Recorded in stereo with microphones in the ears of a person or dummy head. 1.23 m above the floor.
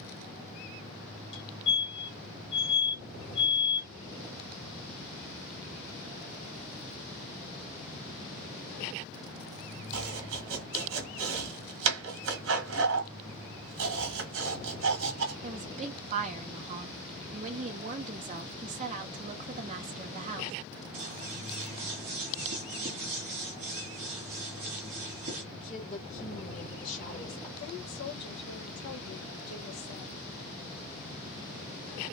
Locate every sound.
1.3 s a fire alarm: 30° left (ahead or behind), 1.7 m
9.9 s chopping: 65° right (ahead or behind), 1.5 m
15.4 s a woman speaking: 35° right (ahead or behind), 1.0 m
20.9 s scissors: 30° right (ahead or behind), 0.9 m
25.5 s a woman speaking: 40° left (ahead or behind), 1.4 m
27.6 s a woman speaking: 75° left (ahead or behind), 1.1 m